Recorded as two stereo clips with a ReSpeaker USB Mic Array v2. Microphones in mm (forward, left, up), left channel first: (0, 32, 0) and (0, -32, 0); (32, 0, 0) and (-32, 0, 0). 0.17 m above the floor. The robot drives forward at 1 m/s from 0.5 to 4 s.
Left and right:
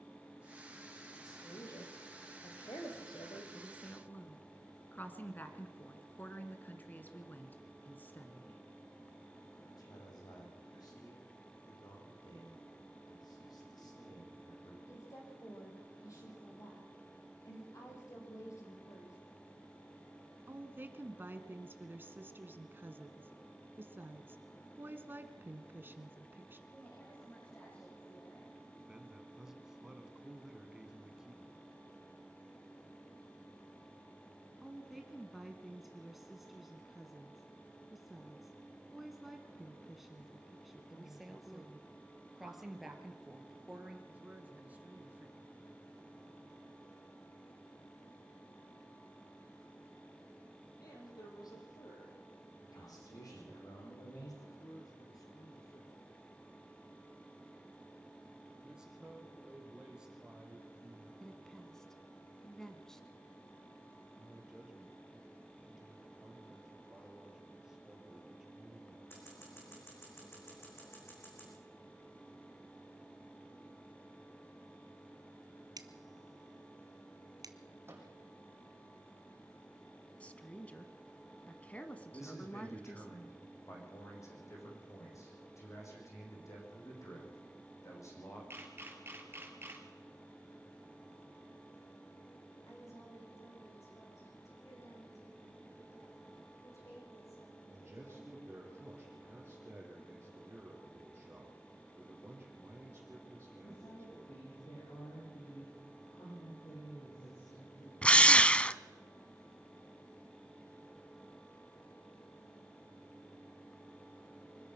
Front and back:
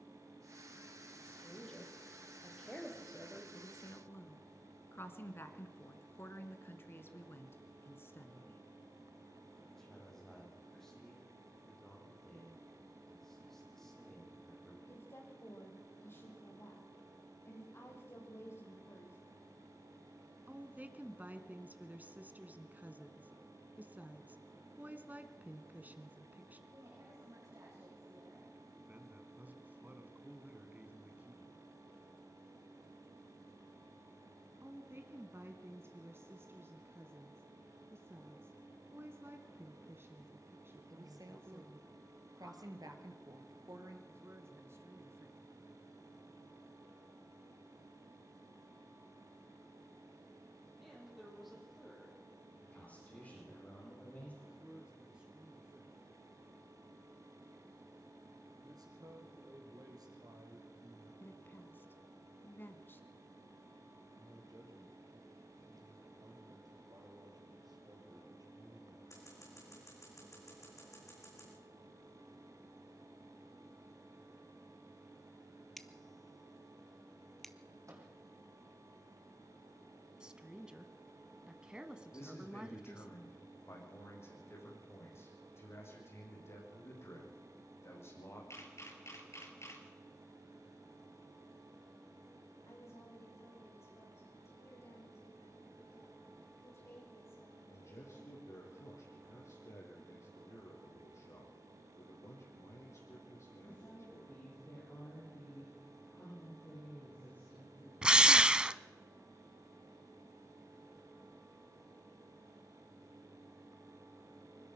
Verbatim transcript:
Sweetest. A careless kid. Kitty sailed alone, crossing back and forth, quartering the country as we went, and suddenly... Shahrazad perceived the dawn of day and ceased saying her permitted. He stepped forward, but she fell back, and his eyes still blazed into hers. Oh, they can buy things for their sisters and cousins. Besides, boys like pincushions and pictures. There, so much of that Shakespeare. Then that pleasant flood of cold air gave him the key. Oh, they can buy things for their sisters and cousins. Besides, boys like pincushions and picture frames. We sailed alone, crossing back and forth, quartering his words were extremely frequent. And there was a third. The Constitution of the Crown remains the words were extremely frequent. Its cup of waste life. It had passed and vanished. No judgment can contain fundamental biological discovery which moves us. Stranger, a careless observer might have determined by moorings at different points to ascertain the depth of the drift that was locked. I was already thoroughly disposed to peer down into the infinite depth which bathed itself into the jet stood there flushed, half staggered against the mirror of the little shop, with a bunch of manuscript in his hand. Besides these, there are the common things as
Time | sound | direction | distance
1.2 | a woman speaking | 70° left | 5.5 m
3.5 | a woman speaking | 30° left | 2.5 m
9.6 | a man speaking | 85° left | 8 m
14.9 | a woman speaking | 50° left | 7 m
20.5 | a woman speaking | 130° right | 1.7 m
26.7 | a woman speaking | 150° left | 8.5 m
28.9 | a man speaking | 160° right | 1.7 m
34.6 | a woman speaking | 175° right | 1.4 m
40.9 | a woman speaking | 175° right | 3 m
44.1 | a man speaking | 150° right | 2.5 m
50.8 | a woman speaking | 90° left | 7 m
52.6 | a man speaking | 70° left | 8 m
54.4 | a man speaking | 105° left | 3.5 m
58.6 | a man speaking | 170° right | 4 m
61.2 | a woman speaking | 15° left | 1.6 m
64.1 | a man speaking | 170° right | 4.5 m
69.1 | scissors | 35° left | 8.5 m
75.8 | scissors | 85° right | 1.1 m
77.9 | a microwave | 140° right | 5 m
80.2 | a woman speaking | 125° left | 1.1 m
82.1 | a man speaking | 50° left | 9.5 m
88.5 | a camera shutter | 40° right | 3.5 m
92.7 | a woman speaking | 50° left | 9.5 m
97.7 | a man speaking | 20° right | 4.5 m
103.6 | a woman speaking | 60° left | 8.5 m
108.0 | a drill | 130° left | 0.5 m